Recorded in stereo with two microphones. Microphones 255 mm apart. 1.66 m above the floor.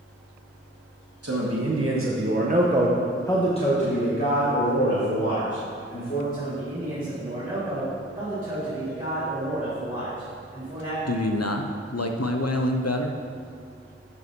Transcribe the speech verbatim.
Some of the Indians of the Orinoco held the toad to be the god or lord of the waters. And for some of the Indians of the Orinoco held the toad to be the god or lord of the waters. And for that, do you not like my wailing better?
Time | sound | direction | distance
1.2 | a man speaking | 65° right (ahead or behind) | 1.6 m
6.3 | a man speaking | 15° right (ahead or behind) | 3.5 m
11.1 | a man speaking | 75° left (ahead or behind) | 0.6 m